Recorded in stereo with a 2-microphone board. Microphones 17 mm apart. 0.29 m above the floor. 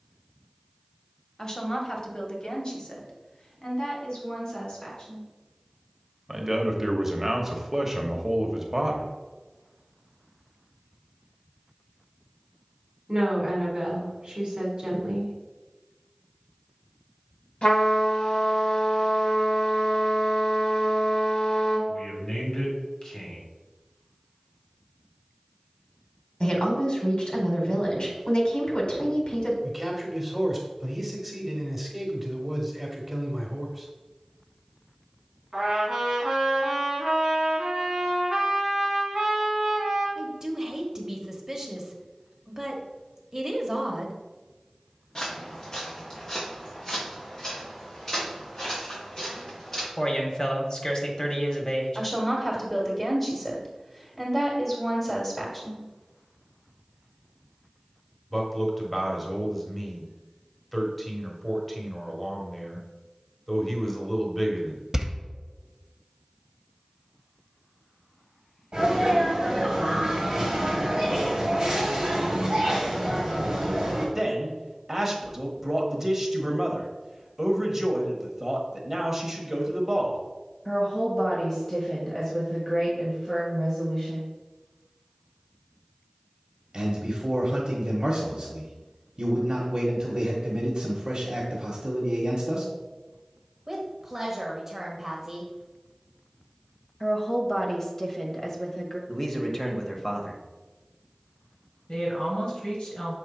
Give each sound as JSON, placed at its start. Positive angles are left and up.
{"t": 1.4, "sound": "a woman speaking", "side_deg": 35, "distance_m": 1.0}
{"t": 6.3, "sound": "a man speaking", "side_deg": -20, "distance_m": 0.9}
{"t": 13.1, "sound": "a woman speaking", "side_deg": -40, "distance_m": 2.0}
{"t": 17.6, "sound": "a trumpet", "side_deg": 50, "distance_m": 1.7}
{"t": 21.9, "sound": "a man speaking", "side_deg": 40, "distance_m": 2.0}
{"t": 26.4, "sound": "a woman speaking", "side_deg": 50, "distance_m": 1.7}
{"t": 29.6, "sound": "a man speaking", "side_deg": -10, "distance_m": 1.3}
{"t": 35.5, "sound": "a trumpet", "side_deg": -20, "distance_m": 2.5}
{"t": 40.1, "sound": "a woman speaking", "side_deg": -25, "distance_m": 1.1}
{"t": 45.1, "sound": "footsteps", "side_deg": 30, "distance_m": 2.0}
{"t": 50.0, "sound": "a man speaking", "side_deg": 40, "distance_m": 1.2}
{"t": 52.0, "sound": "a woman speaking", "side_deg": 0, "distance_m": 1.5}
{"t": 58.3, "sound": "a man speaking", "side_deg": 5, "distance_m": 1.4}
{"t": 64.9, "sound": "a door slam", "side_deg": -25, "distance_m": 0.9}
{"t": 68.7, "sound": "a sneeze", "side_deg": -40, "distance_m": 2.0}
{"t": 74.2, "sound": "a man speaking", "side_deg": -15, "distance_m": 1.2}
{"t": 80.7, "sound": "a woman speaking", "side_deg": 20, "distance_m": 1.5}
{"t": 86.7, "sound": "a man speaking", "side_deg": -40, "distance_m": 1.1}
{"t": 93.7, "sound": "a woman speaking", "side_deg": -15, "distance_m": 1.0}
{"t": 97.0, "sound": "a woman speaking", "side_deg": 20, "distance_m": 1.2}
{"t": 99.1, "sound": "a man speaking", "side_deg": 25, "distance_m": 1.0}
{"t": 101.9, "sound": "a woman speaking", "side_deg": 55, "distance_m": 3.0}